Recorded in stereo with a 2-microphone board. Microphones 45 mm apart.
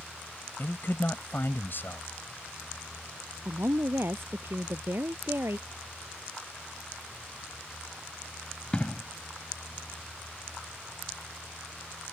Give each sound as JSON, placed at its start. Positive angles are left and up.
{"t": 0.6, "sound": "a man speaking", "side_deg": 55}
{"t": 3.5, "sound": "a woman speaking", "side_deg": -65}
{"t": 8.7, "sound": "an explosion", "side_deg": 25}